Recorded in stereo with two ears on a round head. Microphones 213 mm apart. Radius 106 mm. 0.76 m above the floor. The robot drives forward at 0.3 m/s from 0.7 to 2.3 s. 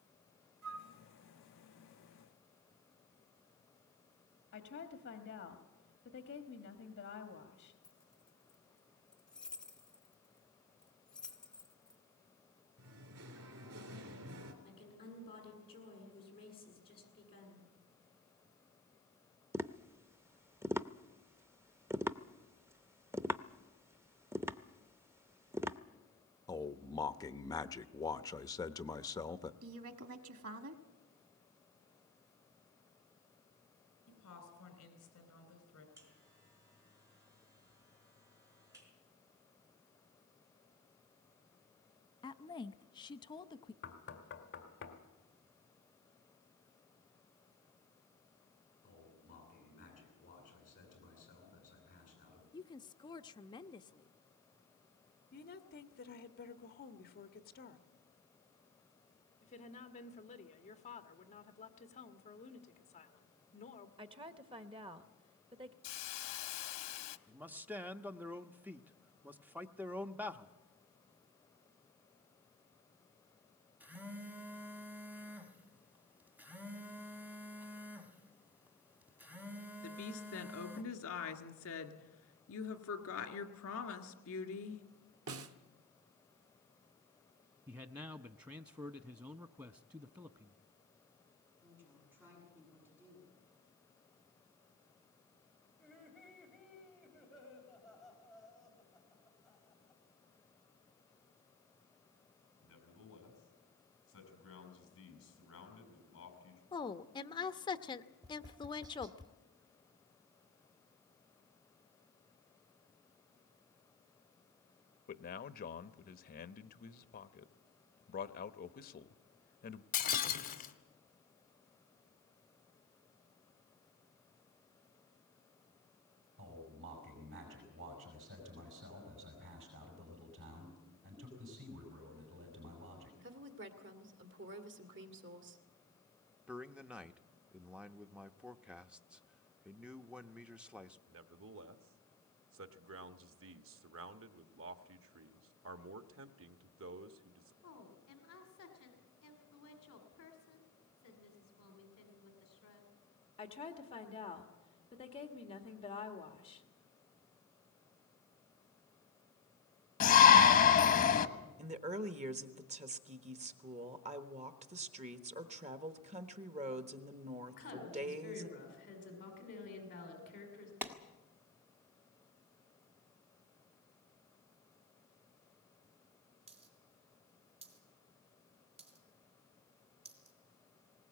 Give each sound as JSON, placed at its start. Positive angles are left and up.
{"t": 0.6, "sound": "a flute", "side_deg": -85, "distance_m": 4.0}
{"t": 4.5, "sound": "a woman speaking", "side_deg": 50, "distance_m": 1.5}
{"t": 7.8, "sound": "keys jangling", "side_deg": 5, "distance_m": 1.9}
{"t": 12.8, "sound": "singing", "side_deg": -70, "distance_m": 3.0}
{"t": 14.6, "sound": "a woman speaking", "side_deg": 25, "distance_m": 7.5}
{"t": 19.5, "sound": "tapping", "side_deg": -10, "distance_m": 0.5}
{"t": 26.5, "sound": "a man speaking", "side_deg": 15, "distance_m": 0.7}
{"t": 29.6, "sound": "a woman speaking", "side_deg": -65, "distance_m": 1.6}
{"t": 34.1, "sound": "a woman speaking", "side_deg": 70, "distance_m": 5.0}
{"t": 36.0, "sound": "a buzzer", "side_deg": -15, "distance_m": 4.5}
{"t": 42.2, "sound": "a woman speaking", "side_deg": 20, "distance_m": 0.6}
{"t": 43.8, "sound": "knocking", "side_deg": 50, "distance_m": 1.8}
{"t": 48.8, "sound": "a man speaking", "side_deg": 35, "distance_m": 9.5}
{"t": 52.5, "sound": "a woman speaking", "side_deg": 20, "distance_m": 0.8}
{"t": 55.3, "sound": "a woman speaking", "side_deg": 45, "distance_m": 1.3}
{"t": 59.4, "sound": "a woman speaking", "side_deg": 30, "distance_m": 1.6}
{"t": 64.0, "sound": "a woman speaking", "side_deg": -25, "distance_m": 1.0}
{"t": 65.8, "sound": "a hiss", "side_deg": 80, "distance_m": 1.0}
{"t": 67.3, "sound": "a man speaking", "side_deg": -10, "distance_m": 0.8}
{"t": 73.8, "sound": "a phone buzzing", "side_deg": -10, "distance_m": 1.5}
{"t": 79.8, "sound": "a woman speaking", "side_deg": 65, "distance_m": 2.0}
{"t": 85.3, "sound": "a snare drum", "side_deg": -65, "distance_m": 1.0}
{"t": 87.7, "sound": "a man speaking", "side_deg": -15, "distance_m": 0.6}
{"t": 91.6, "sound": "a woman speaking", "side_deg": -10, "distance_m": 8.5}
{"t": 95.8, "sound": "laughter", "side_deg": 0, "distance_m": 4.5}
{"t": 102.6, "sound": "a man speaking", "side_deg": 60, "distance_m": 6.5}
{"t": 106.7, "sound": "a woman speaking", "side_deg": 20, "distance_m": 0.8}
{"t": 108.2, "sound": "tapping", "side_deg": -15, "distance_m": 0.5}
{"t": 115.1, "sound": "a man speaking", "side_deg": 40, "distance_m": 0.7}
{"t": 119.9, "sound": "breaking glass", "side_deg": 35, "distance_m": 1.6}
{"t": 126.4, "sound": "a man speaking", "side_deg": -55, "distance_m": 6.0}
{"t": 133.2, "sound": "a woman speaking", "side_deg": -55, "distance_m": 2.0}
{"t": 136.5, "sound": "a man speaking", "side_deg": -5, "distance_m": 0.7}
{"t": 141.1, "sound": "a man speaking", "side_deg": -60, "distance_m": 1.1}
{"t": 147.6, "sound": "a woman speaking", "side_deg": 65, "distance_m": 2.5}
{"t": 153.4, "sound": "a woman speaking", "side_deg": 25, "distance_m": 1.8}
{"t": 160.0, "sound": "a shout", "side_deg": 35, "distance_m": 1.3}
{"t": 161.6, "sound": "a woman speaking", "side_deg": -30, "distance_m": 1.1}
{"t": 167.5, "sound": "a woman speaking", "side_deg": 35, "distance_m": 5.5}
{"t": 170.8, "sound": "a clap", "side_deg": -10, "distance_m": 1.5}
{"t": 176.5, "sound": "a dropped coin", "side_deg": -25, "distance_m": 4.0}